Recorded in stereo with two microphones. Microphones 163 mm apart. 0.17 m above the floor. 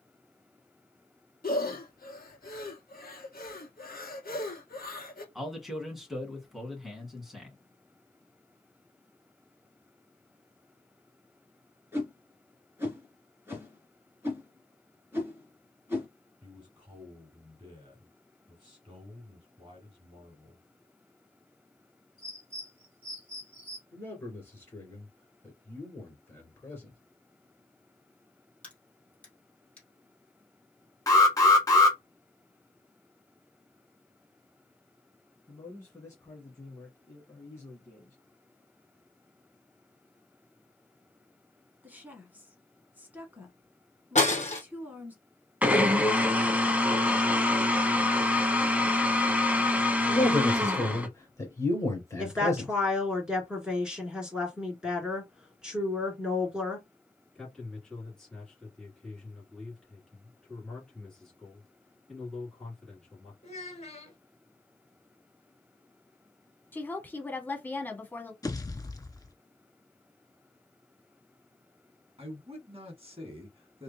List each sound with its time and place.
1.4 s breathing: 60° left (ahead or behind), 1.1 m
5.3 s a man speaking: centre (ahead or behind), 1.9 m
11.9 s a whoosh: 15° right (ahead or behind), 2.5 m
16.4 s a man speaking: 30° right (ahead or behind), 1.9 m
22.2 s a bird: 40° right (ahead or behind), 1.7 m
23.9 s a man speaking: 15° left (ahead or behind), 2.5 m
28.6 s a crack: 10° left (ahead or behind), 2 m
31.1 s an alarm: 20° left (ahead or behind), 1.8 m
35.5 s a man speaking: 15° left (ahead or behind), 1.6 m
41.8 s a woman speaking: 10° right (ahead or behind), 1.4 m
44.1 s breaking glass: 45° left (ahead or behind), 1.5 m
45.6 s a blender: 10° right (ahead or behind), 0.8 m
50.1 s a man speaking: 20° left (ahead or behind), 2.5 m
52.2 s a woman speaking: 5° right (ahead or behind), 2.5 m
57.4 s a man speaking: 5° left (ahead or behind), 2.5 m
63.4 s a child speaking: 40° left (ahead or behind), 1.8 m
66.7 s a woman speaking: 10° left (ahead or behind), 1.1 m
68.4 s a pop: 20° left (ahead or behind), 0.6 m
72.2 s a man speaking: 35° right (ahead or behind), 1.2 m